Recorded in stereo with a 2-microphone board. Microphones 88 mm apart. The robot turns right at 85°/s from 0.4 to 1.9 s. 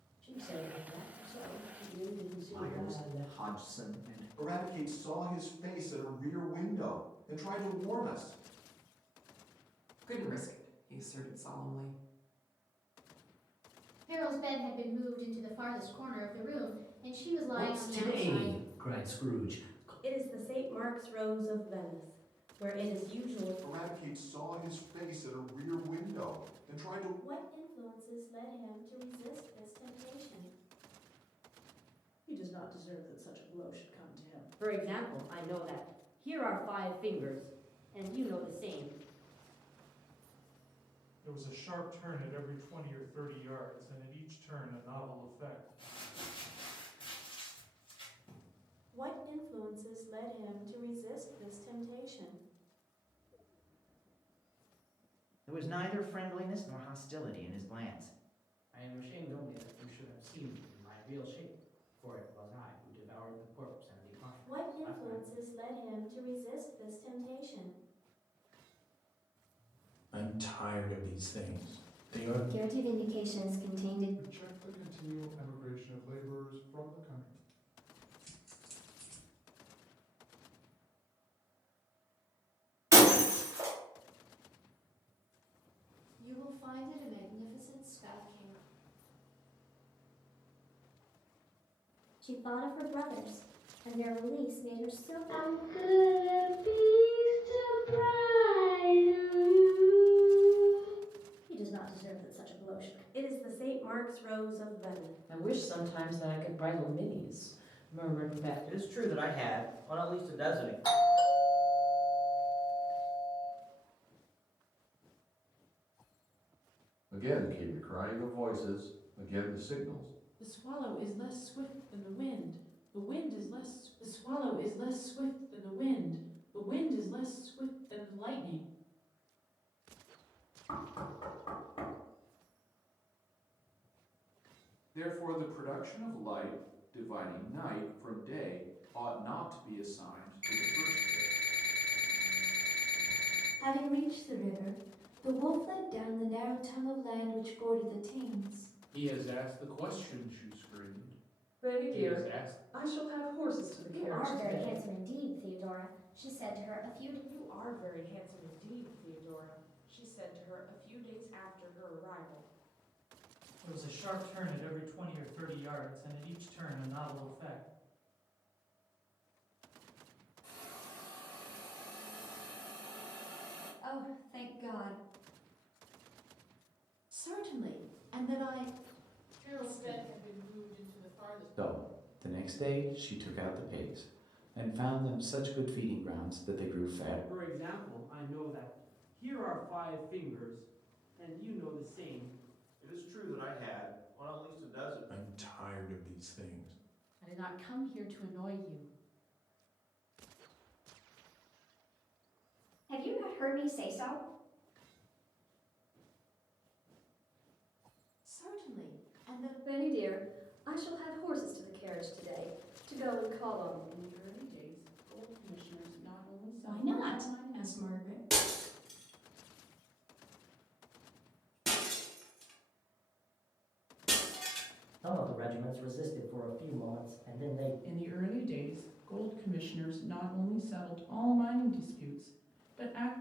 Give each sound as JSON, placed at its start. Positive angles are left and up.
{"t": 0.2, "sound": "a man speaking", "azimuth_deg": 5, "distance_m": 1.3}
{"t": 2.5, "sound": "a man speaking", "side_deg": -40, "distance_m": 1.6}
{"t": 4.4, "sound": "a man speaking", "side_deg": 50, "distance_m": 1.4}
{"t": 10.1, "sound": "a woman speaking", "side_deg": 40, "distance_m": 0.9}
{"t": 14.1, "sound": "a woman speaking", "side_deg": -35, "distance_m": 1.5}
{"t": 17.6, "sound": "a man speaking", "side_deg": 35, "distance_m": 0.9}
{"t": 20.0, "sound": "a woman speaking", "side_deg": 5, "distance_m": 0.5}
{"t": 23.6, "sound": "a man speaking", "side_deg": -65, "distance_m": 0.9}
{"t": 27.2, "sound": "a woman speaking", "side_deg": 80, "distance_m": 0.9}
{"t": 32.3, "sound": "a woman speaking", "side_deg": 40, "distance_m": 0.8}
{"t": 34.6, "sound": "a man speaking", "side_deg": -15, "distance_m": 0.7}
{"t": 41.2, "sound": "a man speaking", "side_deg": -40, "distance_m": 1.4}
{"t": 45.8, "sound": "crumpling", "side_deg": 75, "distance_m": 0.7}
{"t": 48.9, "sound": "a woman speaking", "side_deg": -40, "distance_m": 0.5}
{"t": 55.5, "sound": "a man speaking", "side_deg": 10, "distance_m": 0.5}
{"t": 58.7, "sound": "a man speaking", "side_deg": -25, "distance_m": 1.1}
{"t": 64.4, "sound": "a woman speaking", "side_deg": -45, "distance_m": 1.4}
{"t": 70.1, "sound": "a man speaking", "side_deg": 55, "distance_m": 0.9}
{"t": 72.5, "sound": "a woman speaking", "side_deg": -30, "distance_m": 0.7}
{"t": 74.2, "sound": "a man speaking", "side_deg": -30, "distance_m": 1.2}
{"t": 77.3, "sound": "tearing paper", "side_deg": 5, "distance_m": 1.0}
{"t": 82.9, "sound": "breaking glass", "side_deg": -35, "distance_m": 0.7}
{"t": 86.2, "sound": "a woman speaking", "side_deg": -65, "distance_m": 1.0}
{"t": 92.2, "sound": "a woman speaking", "side_deg": 85, "distance_m": 0.5}
{"t": 95.3, "sound": "singing", "side_deg": 45, "distance_m": 0.5}
{"t": 101.5, "sound": "a woman speaking", "side_deg": 65, "distance_m": 0.6}
{"t": 103.1, "sound": "a woman speaking", "side_deg": 25, "distance_m": 0.9}
{"t": 105.3, "sound": "a woman speaking", "side_deg": 35, "distance_m": 0.7}
{"t": 108.7, "sound": "a man speaking", "side_deg": -5, "distance_m": 0.5}
{"t": 110.8, "sound": "a doorbell", "side_deg": 60, "distance_m": 1.1}
{"t": 117.1, "sound": "a man speaking", "side_deg": -40, "distance_m": 1.5}
{"t": 120.4, "sound": "a woman speaking", "side_deg": 55, "distance_m": 0.7}
{"t": 124.0, "sound": "a woman speaking", "side_deg": 45, "distance_m": 1.2}
{"t": 130.7, "sound": "knocking", "side_deg": 75, "distance_m": 0.9}
{"t": 134.9, "sound": "a man speaking", "side_deg": 40, "distance_m": 0.8}
{"t": 140.4, "sound": "an alarm clock", "side_deg": 15, "distance_m": 1.0}
{"t": 143.6, "sound": "a woman speaking", "side_deg": 50, "distance_m": 1.4}
{"t": 148.9, "sound": "a man speaking", "side_deg": 75, "distance_m": 0.9}
{"t": 151.6, "sound": "a woman speaking", "side_deg": -40, "distance_m": 1.4}
{"t": 153.9, "sound": "a woman speaking", "side_deg": -35, "distance_m": 1.5}
{"t": 157.3, "sound": "a woman speaking", "side_deg": 75, "distance_m": 0.6}
{"t": 163.6, "sound": "a man speaking", "side_deg": -70, "distance_m": 1.1}
{"t": 170.4, "sound": "a hiss", "side_deg": 50, "distance_m": 1.0}
{"t": 173.8, "sound": "a woman speaking", "side_deg": 55, "distance_m": 1.1}
{"t": 177.1, "sound": "a woman speaking", "side_deg": -60, "distance_m": 0.6}
{"t": 179.4, "sound": "a woman speaking", "side_deg": -35, "distance_m": 1.3}
{"t": 181.6, "sound": "a man speaking", "side_deg": -55, "distance_m": 0.5}
{"t": 187.3, "sound": "a man speaking", "side_deg": -30, "distance_m": 1.4}
{"t": 192.8, "sound": "a man speaking", "side_deg": -50, "distance_m": 1.1}
{"t": 195.1, "sound": "a man speaking", "side_deg": -5, "distance_m": 0.7}
{"t": 197.2, "sound": "a woman speaking", "side_deg": 10, "distance_m": 0.7}
{"t": 202.9, "sound": "a woman speaking", "side_deg": 40, "distance_m": 1.1}
{"t": 208.2, "sound": "a woman speaking", "side_deg": 5, "distance_m": 0.7}
{"t": 209.7, "sound": "a woman speaking", "side_deg": -60, "distance_m": 0.7}
{"t": 213.9, "sound": "a woman speaking", "side_deg": 80, "distance_m": 1.0}
{"t": 216.6, "sound": "a woman speaking", "side_deg": -85, "distance_m": 0.9}
{"t": 218.3, "sound": "breaking glass", "side_deg": 5, "distance_m": 0.7}
{"t": 225.0, "sound": "a man speaking", "side_deg": -70, "distance_m": 1.2}
{"t": 227.8, "sound": "a woman speaking", "side_deg": 15, "distance_m": 1.0}